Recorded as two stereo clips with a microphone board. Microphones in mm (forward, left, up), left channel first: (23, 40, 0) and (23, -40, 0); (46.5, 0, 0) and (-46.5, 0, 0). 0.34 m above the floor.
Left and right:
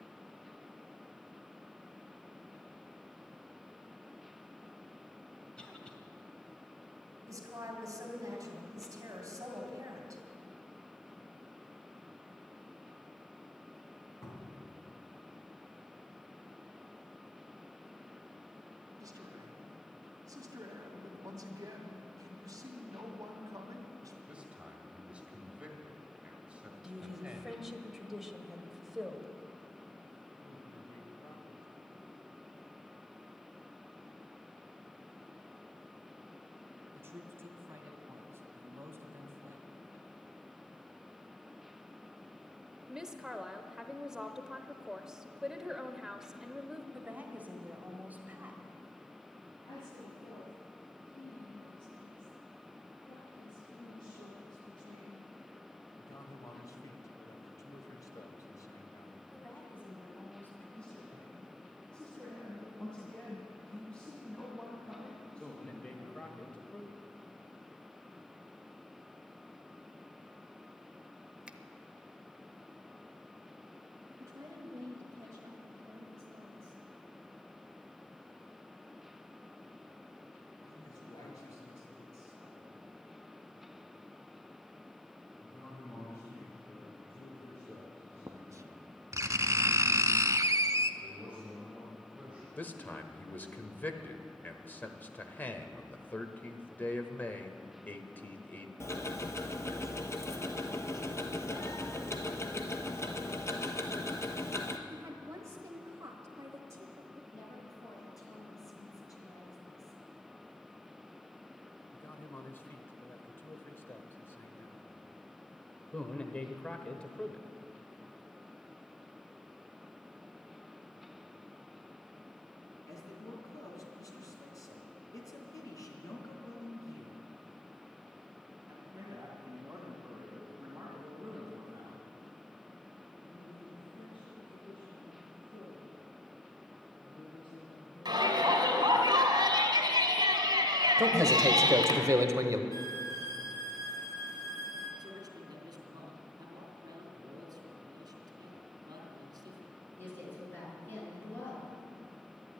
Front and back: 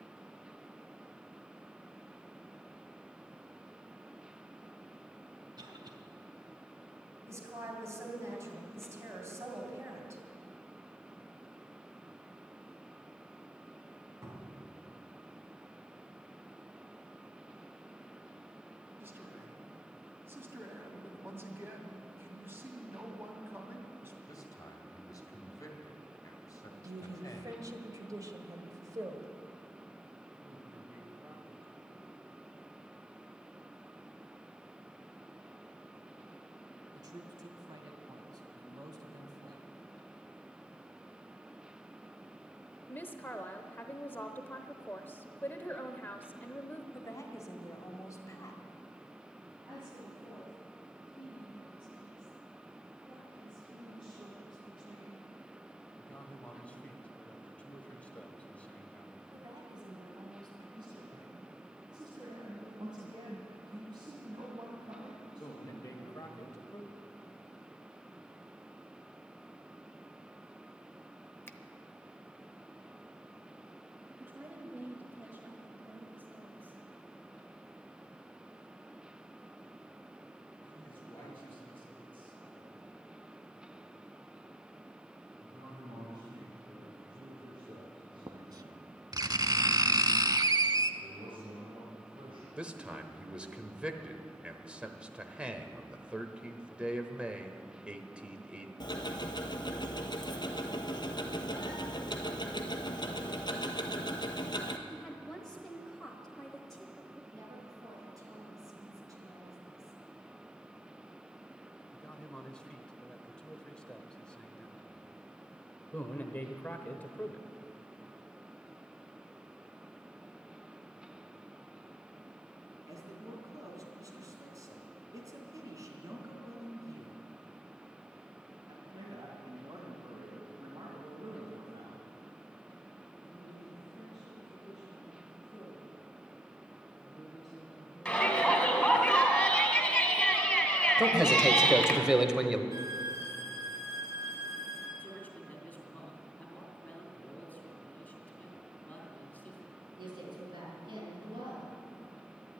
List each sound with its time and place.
5.6 s a cough: 165° left, 2.5 m
7.3 s a woman speaking: 125° right, 3 m
14.2 s a cupboard door: 130° left, 3 m
19.0 s a man speaking: 120° right, 2.5 m
24.3 s a man speaking: 20° right, 2 m
26.8 s a woman speaking: 175° right, 1.4 m
30.4 s a man speaking: 120° left, 2 m
36.9 s a man speaking: 145° right, 1.9 m
42.9 s a woman speaking: 20° right, 0.8 m
46.9 s a woman speaking: 30° right, 1.7 m
49.6 s a woman speaking: 115° left, 7.5 m
56.0 s a man speaking: 70° left, 1.6 m
59.3 s a woman speaking: 150° left, 2.5 m
60.8 s a man speaking: 165° left, 2.5 m
65.4 s a man speaking: 20° left, 1.7 m
71.5 s a finger snap: 25° right, 0.8 m
74.2 s a woman speaking: 120° right, 1.6 m
80.6 s a man speaking: 65° left, 4.5 m
85.4 s a man speaking: 150° left, 5 m
88.3 s writing: 135° right, 0.7 m
91.0 s a man speaking: 165° right, 4 m
92.6 s a man speaking: 120° left, 1.1 m
98.8 s ticking: 35° left, 1.2 m
104.9 s a woman speaking: 80° right, 1.2 m
107.3 s a woman speaking: 130° left, 4 m
111.9 s a man speaking: 70° left, 1.1 m
115.9 s a man speaking: 35° left, 0.9 m
122.9 s a man speaking: 130° left, 3 m
128.7 s a man speaking: 155° right, 2.5 m
133.2 s a woman speaking: 90° left, 5.5 m
138.1 s a shout: 80° right, 3 m
141.0 s a man speaking: 100° right, 1.2 m
142.7 s a violin: 130° left, 4.5 m
145.0 s a man speaking: 70° right, 3 m
150.0 s a woman speaking: 150° left, 5.5 m